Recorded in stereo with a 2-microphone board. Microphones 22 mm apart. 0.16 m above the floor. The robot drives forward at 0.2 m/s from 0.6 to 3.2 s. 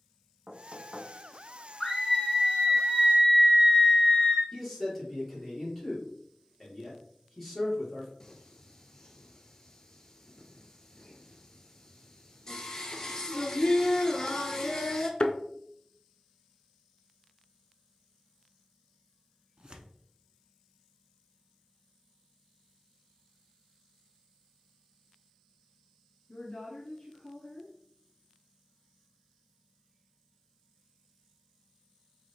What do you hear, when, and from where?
0.5 s knocking: 30° right (ahead or behind), 0.8 m
1.8 s a scream: 15° left (ahead or behind), 1.8 m
4.5 s a man speaking: 5° left (ahead or behind), 2.5 m
8.2 s singing: 25° left (ahead or behind), 0.8 m
15.2 s a thud: 45° left (ahead or behind), 0.5 m
19.6 s tearing paper: 40° right (ahead or behind), 0.6 m
26.3 s a woman speaking: 40° left (ahead or behind), 1.6 m